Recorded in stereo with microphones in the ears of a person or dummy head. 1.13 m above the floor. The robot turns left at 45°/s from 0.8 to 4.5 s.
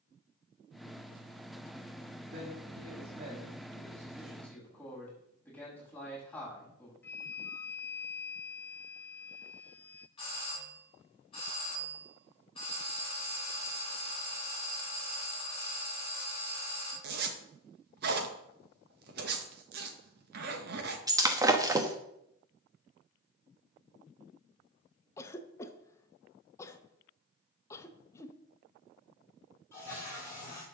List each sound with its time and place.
2.3 s a man speaking: 90° right, 6.5 m; by 6.9 s 170° left, 6.5 m
7.0 s a flute: 15° left (ahead or behind), 0.6 m
10.2 s a doorbell: 30° left (ahead or behind), 5.5 m
17.0 s a zipper: 60° right (ahead or behind), 1.4 m
21.1 s breaking glass: 15° right (ahead or behind), 1.0 m
25.2 s a cough: 15° left (ahead or behind), 1.1 m
29.7 s a toilet flushing: 15° left (ahead or behind), 6 m